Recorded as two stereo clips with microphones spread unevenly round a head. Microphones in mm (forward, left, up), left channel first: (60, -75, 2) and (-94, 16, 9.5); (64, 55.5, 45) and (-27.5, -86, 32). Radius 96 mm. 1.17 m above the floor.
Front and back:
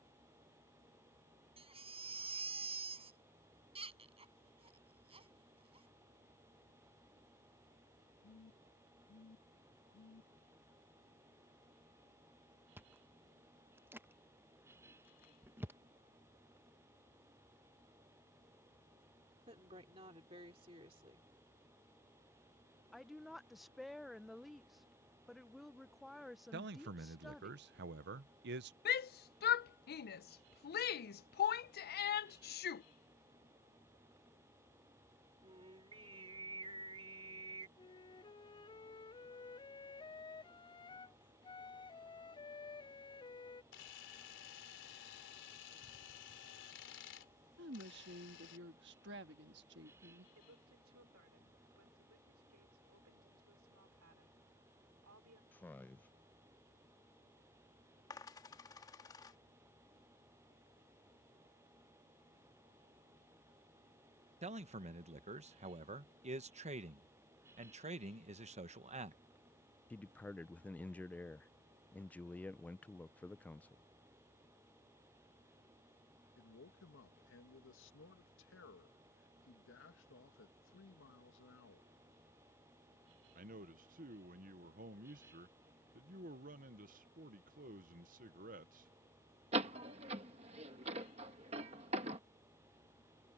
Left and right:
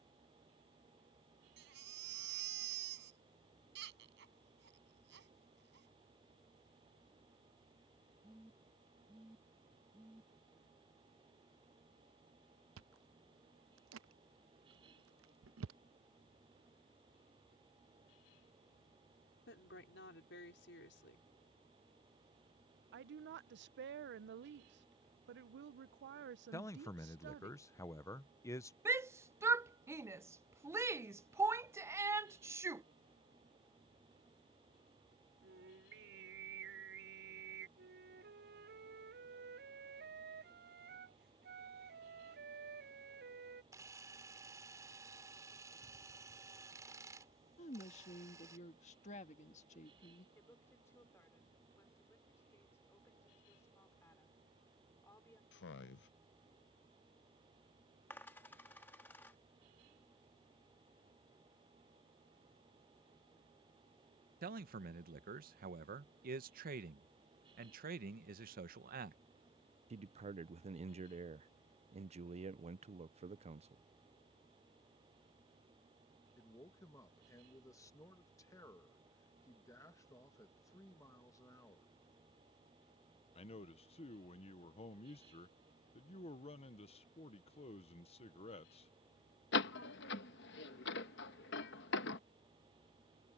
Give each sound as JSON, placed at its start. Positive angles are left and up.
{"t": 1.6, "sound": "a baby crying", "azimuth_deg": -155}
{"t": 8.2, "sound": "a phone buzzing", "azimuth_deg": -40}
{"t": 12.8, "sound": "chewing", "azimuth_deg": -135}
{"t": 19.5, "sound": "a woman speaking", "azimuth_deg": 85}
{"t": 22.9, "sound": "a woman speaking", "azimuth_deg": -120}
{"t": 26.5, "sound": "a man speaking", "azimuth_deg": 130}
{"t": 28.9, "sound": "a shout", "azimuth_deg": -50}
{"t": 35.4, "sound": "singing", "azimuth_deg": -150}
{"t": 37.8, "sound": "a flute", "azimuth_deg": -95}
{"t": 43.7, "sound": "a camera shutter", "azimuth_deg": -50}
{"t": 47.6, "sound": "a woman speaking", "azimuth_deg": 110}
{"t": 50.4, "sound": "a woman speaking", "azimuth_deg": 135}
{"t": 55.5, "sound": "a man speaking", "azimuth_deg": 50}
{"t": 58.1, "sound": "a dropped coin", "azimuth_deg": 10}
{"t": 64.4, "sound": "a man speaking", "azimuth_deg": -155}
{"t": 69.9, "sound": "a man speaking", "azimuth_deg": -105}
{"t": 76.4, "sound": "a man speaking", "azimuth_deg": -15}
{"t": 83.3, "sound": "a man speaking", "azimuth_deg": 110}
{"t": 89.5, "sound": "a door slam", "azimuth_deg": 85}